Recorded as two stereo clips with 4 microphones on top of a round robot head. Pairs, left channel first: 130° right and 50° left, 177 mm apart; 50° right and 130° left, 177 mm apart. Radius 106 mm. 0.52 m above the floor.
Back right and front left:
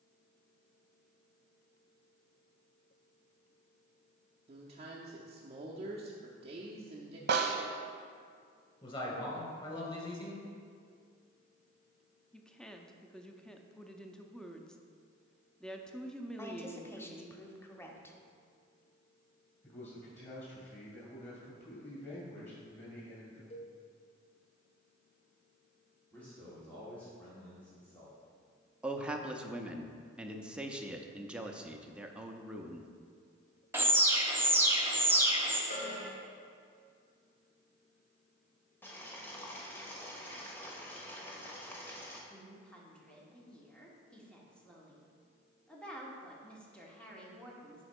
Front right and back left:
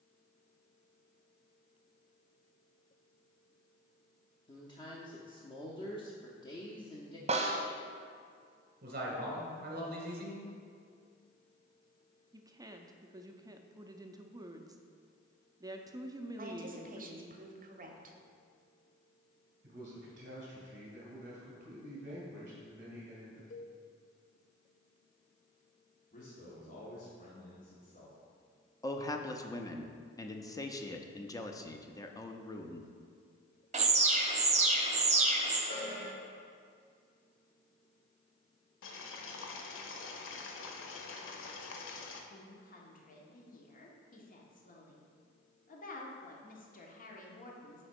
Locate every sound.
4.5 s a woman speaking: 5° left, 0.8 m
7.3 s a snare drum: 75° left, 0.7 m
8.8 s a man speaking: 165° left, 2.5 m
12.3 s a woman speaking: 150° left, 0.7 m
16.4 s a woman speaking: 155° left, 1.1 m
19.6 s a man speaking: 175° left, 2.5 m
23.5 s a cowbell: 85° right, 1.0 m
26.1 s a man speaking: 55° right, 1.6 m
28.8 s a man speaking: 25° right, 0.7 m
33.7 s an alarm: 120° left, 1.0 m
35.7 s a cowbell: 100° right, 2.5 m
38.8 s boiling: 50° right, 0.8 m
42.3 s a woman speaking: 50° right, 1.4 m